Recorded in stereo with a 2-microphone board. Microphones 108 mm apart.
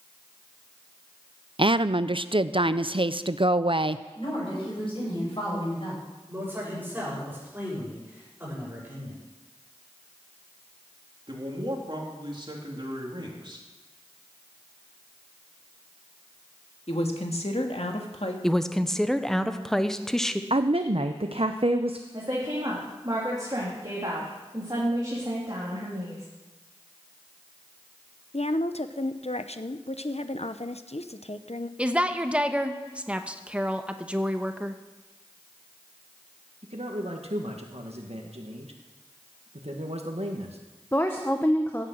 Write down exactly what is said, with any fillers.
Adam understood Dinah's haste to go away. Nor did he lose any in following them. Lord Sergeant Sell was plainly of another opinion. There were more probably secondary rings. It was considered out of place. It was considered out of place to shoot. At midnight, the cafe was. As they came up, Margaret's strength gave out, and suddenly she sank down on her knees. The animal took the direction which he had been oftenest used to take during. Is that your dagger? Snapped Carol at the jewelry worker. He could not rely too much upon his advantage in age. But then there was the lameness. Doors opened and closed.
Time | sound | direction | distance
1.6 | a woman speaking | 55° right (ahead or behind) | 0.5 m
4.2 | a woman speaking | 50° left (ahead or behind) | 7.5 m
6.3 | a man speaking | 20° right (ahead or behind) | 6 m
11.3 | a man speaking | 45° right (ahead or behind) | 3 m
16.9 | a woman speaking | 70° left (ahead or behind) | 2.0 m
18.4 | a woman speaking | 5° left (ahead or behind) | 0.8 m
20.5 | a woman speaking | 60° right (ahead or behind) | 0.6 m
22.1 | a woman speaking | 35° right (ahead or behind) | 3 m
28.3 | a woman speaking | 75° left (ahead or behind) | 0.8 m
31.8 | a woman speaking | 10° right (ahead or behind) | 1.0 m
36.6 | a man speaking | 75° right (ahead or behind) | 1.8 m
40.9 | a woman speaking | 20° left (ahead or behind) | 0.9 m